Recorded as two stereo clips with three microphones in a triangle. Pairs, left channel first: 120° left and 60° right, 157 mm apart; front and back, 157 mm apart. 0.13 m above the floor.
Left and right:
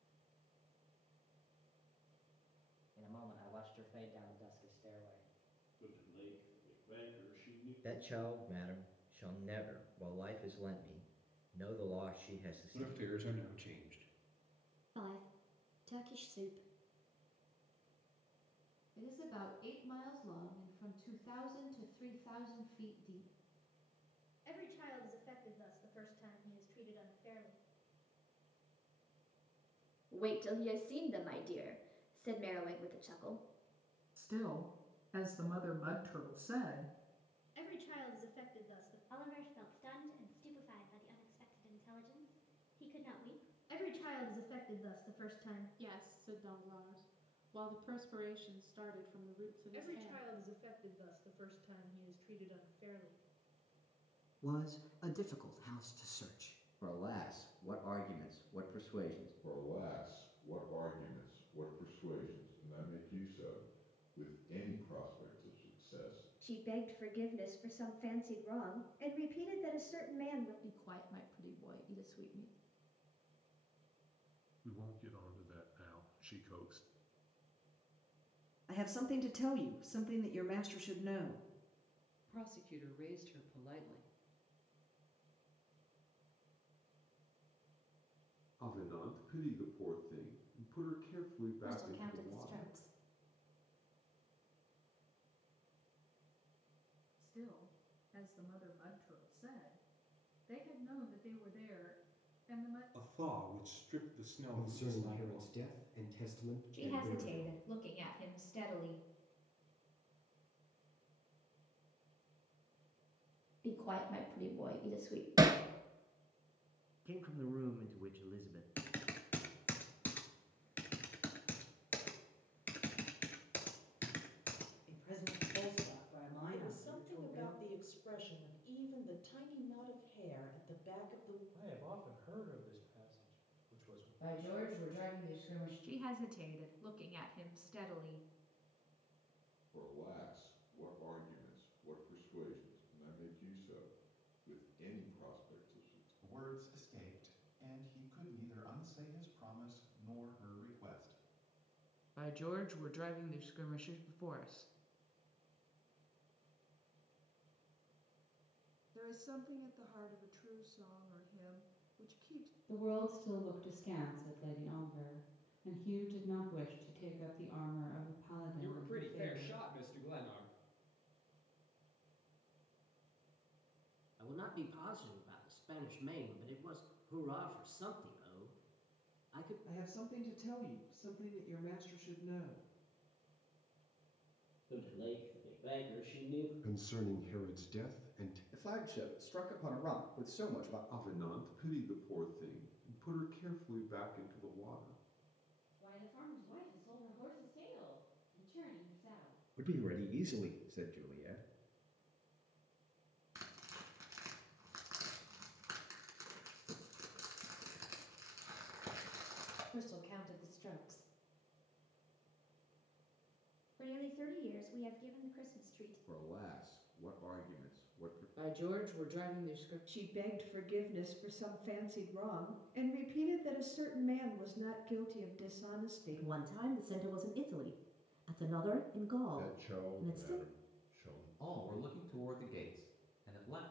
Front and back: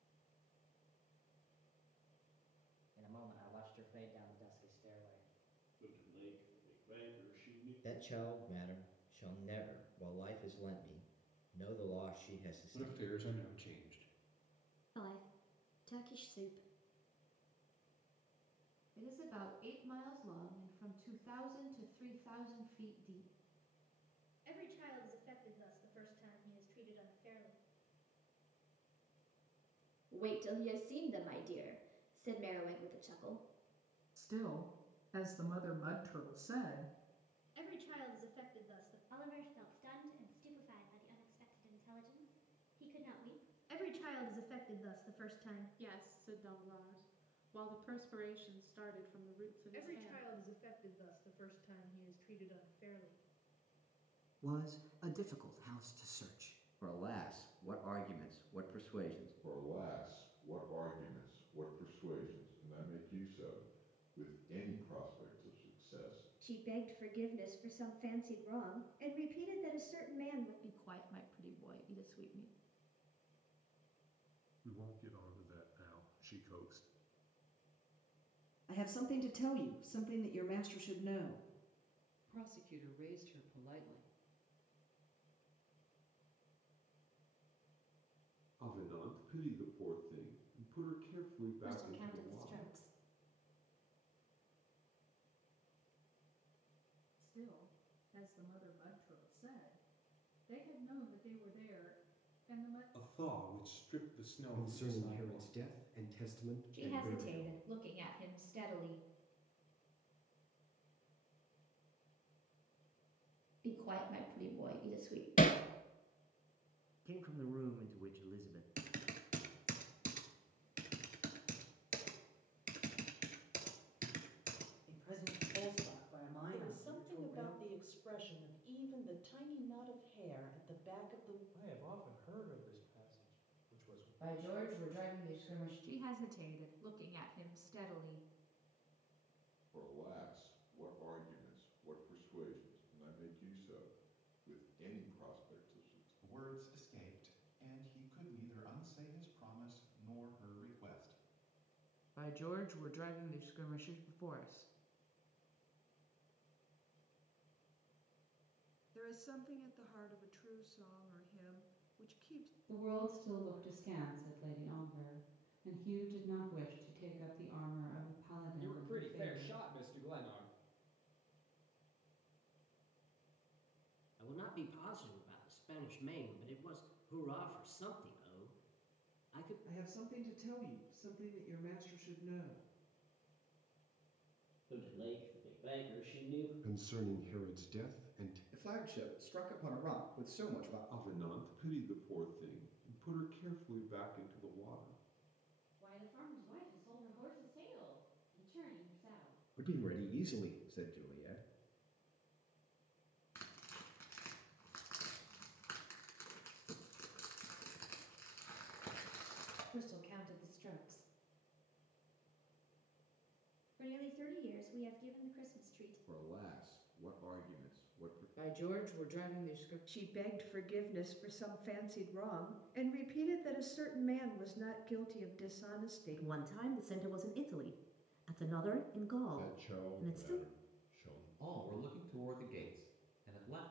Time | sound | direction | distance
3.0 | a man speaking | 165° right | 3.5 m
5.8 | a man speaking | 160° left | 5 m
7.8 | a man speaking | 15° left | 1.6 m
12.7 | a man speaking | 50° right | 2.5 m
14.9 | a woman speaking | 40° right | 1.3 m
19.0 | a woman speaking | 115° left | 1.6 m
24.4 | a woman speaking | 165° right | 3.5 m
30.1 | a woman speaking | 160° right | 2 m
34.2 | a woman speaking | 125° right | 1.3 m
37.5 | a woman speaking | 140° left | 2.0 m
39.1 | a woman speaking | 160° right | 2.5 m
43.7 | a woman speaking | 90° left | 1.3 m
45.8 | a woman speaking | 105° right | 1.7 m
49.7 | a woman speaking | 20° right | 1.9 m
54.4 | a man speaking | 145° left | 1.1 m
56.8 | a man speaking | 80° left | 1.4 m
59.4 | a man speaking | 145° left | 4.5 m
66.4 | a woman speaking | 165° right | 2.5 m
70.6 | a woman speaking | 70° left | 1.4 m
74.6 | a man speaking | 135° right | 1.1 m
78.7 | a woman speaking | 25° left | 1.4 m
82.3 | a woman speaking | 160° right | 2 m
88.6 | a man speaking | 170° left | 1.7 m
91.6 | a woman speaking | 125° right | 4.5 m
97.2 | a woman speaking | 140° right | 1.5 m
102.9 | a man speaking | 45° right | 2 m
104.5 | a man speaking | 90° left | 2.5 m
106.7 | a woman speaking | 160° left | 3.5 m
113.6 | a woman speaking | 165° right | 3 m
115.4 | hammering | straight ahead | 0.6 m
117.0 | a man speaking | 125° right | 1.2 m
118.8 | typing on a keyboard | 160° right | 1.0 m
124.9 | a man speaking | 115° left | 4 m
126.5 | a woman speaking | 100° left | 3.5 m
131.5 | a man speaking | 120° right | 4 m
134.2 | a woman speaking | 105° left | 5 m
135.8 | a woman speaking | 140° right | 1.8 m
139.7 | a man speaking | 125° left | 4 m
146.2 | a man speaking | 125° right | 4.5 m
152.2 | a woman speaking | 45° left | 1.1 m
158.9 | a woman speaking | 95° right | 1.3 m
162.7 | a woman speaking | 165° left | 3 m
168.6 | a man speaking | 120° left | 2.5 m
174.2 | a man speaking | 20° right | 1.9 m
179.7 | a woman speaking | 170° left | 2.5 m
184.7 | a man speaking | 135° left | 4.5 m
186.6 | a man speaking | 155° left | 1.4 m
188.5 | a man speaking | 170° right | 3 m
190.9 | a man speaking | 175° left | 2 m
195.8 | a woman speaking | 115° left | 4 m
199.6 | a man speaking | 50° right | 1.7 m
203.3 | tearing paper | 45° right | 1.6 m
209.7 | a woman speaking | 170° right | 3.5 m
213.8 | a woman speaking | 175° right | 4 m
216.1 | a man speaking | 165° left | 1.2 m
218.4 | a woman speaking | 10° right | 1.7 m
219.9 | a woman speaking | 90° right | 2.0 m
226.1 | a woman speaking | 95° right | 1.2 m
229.4 | a man speaking | 5° left | 1.9 m
231.4 | a man speaking | 175° right | 2.5 m